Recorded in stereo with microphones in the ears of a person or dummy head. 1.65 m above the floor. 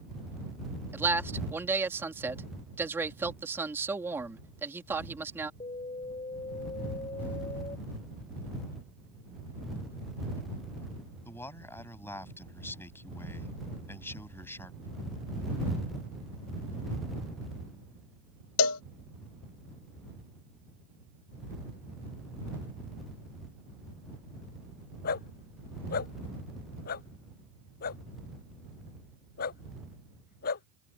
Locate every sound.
0.9 s a man speaking: 15° right (ahead or behind)
5.6 s an alarm: 30° left (ahead or behind)
11.2 s a man speaking: 15° left (ahead or behind)
18.6 s a cowbell: 65° left (ahead or behind)
25.0 s a dog barking: 50° left (ahead or behind)